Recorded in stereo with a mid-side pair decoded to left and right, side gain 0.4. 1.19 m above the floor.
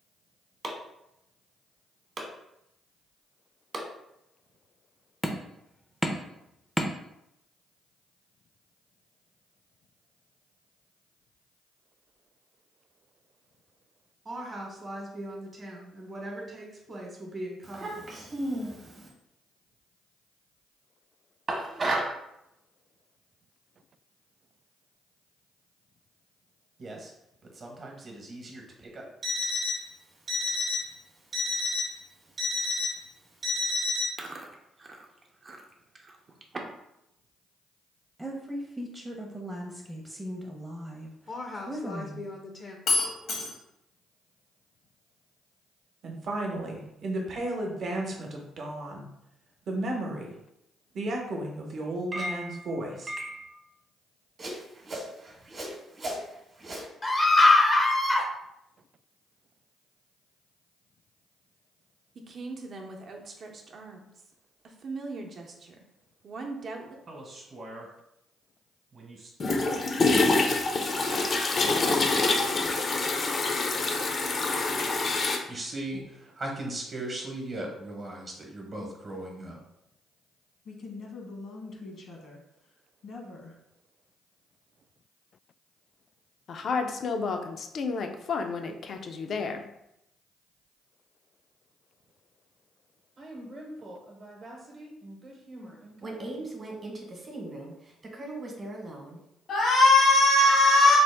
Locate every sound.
0.6 s chopping: 35° right, 1.1 m
5.2 s hammering: 5° left, 0.5 m
14.2 s a woman speaking: 35° right, 1.0 m
17.6 s a child speaking: 45° right, 1.1 m
21.5 s dishes clattering: 45° right, 1.2 m
26.8 s a man speaking: 45° right, 1.1 m
29.2 s an alarm clock: 35° right, 1.0 m
34.2 s chewing: 35° right, 0.6 m
38.2 s a woman speaking: 10° right, 0.7 m
41.3 s a woman speaking: 40° left, 0.6 m
42.9 s breaking glass: 65° left, 1.0 m
46.0 s a woman speaking: 60° right, 1.0 m
52.1 s a clink: 45° right, 1.2 m
54.4 s a whoosh: 40° right, 1.2 m
57.0 s a scream: 25° left, 0.6 m
62.1 s a woman speaking: 55° right, 0.7 m
67.1 s a man speaking: 45° right, 1.2 m
69.4 s a toilet flushing: 45° left, 0.6 m
75.5 s a man speaking: 40° right, 1.0 m
80.7 s a woman speaking: 65° left, 1.1 m
86.5 s a woman speaking: 60° left, 0.5 m
93.2 s a woman speaking: 45° right, 1.0 m
96.0 s a woman speaking: 40° right, 1.1 m
99.5 s a shout: 65° left, 1.1 m